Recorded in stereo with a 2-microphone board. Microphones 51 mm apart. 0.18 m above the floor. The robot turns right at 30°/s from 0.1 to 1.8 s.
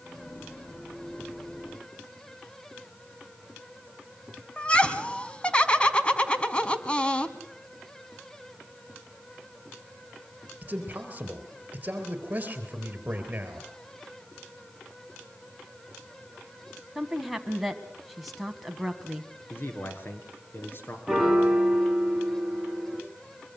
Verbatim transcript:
It's impossible. It's out of the question for me to break now. Something happened that she stopped abruptly. Vivo, I think. Really strong.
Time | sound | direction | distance
4.6 | laughter | 25° left (ahead or behind) | 1.3 m
10.6 | a man speaking | 30° right (ahead or behind) | 3.5 m
16.9 | a woman speaking | centre (ahead or behind) | 1.4 m
19.5 | a man speaking | 45° left (ahead or behind) | 3 m
21.1 | a piano | centre (ahead or behind) | 2 m